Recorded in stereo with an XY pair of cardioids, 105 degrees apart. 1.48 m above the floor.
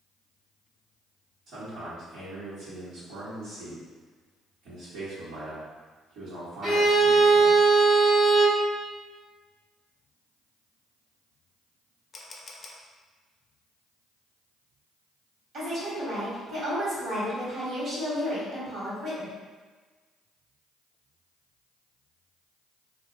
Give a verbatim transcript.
Sometimes Andrew would see him squirm in the seat, and his face would light up. He was on fire. As I turned away, I almost collided with Hideyoshi O'Leary and Paula Quinton.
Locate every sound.
1.5 s a man speaking: 70° right, 1.8 m
6.6 s a violin: 35° right, 1.3 m
12.1 s a camera shutter: 35° left, 0.5 m
15.5 s a woman speaking: 60° right, 2.0 m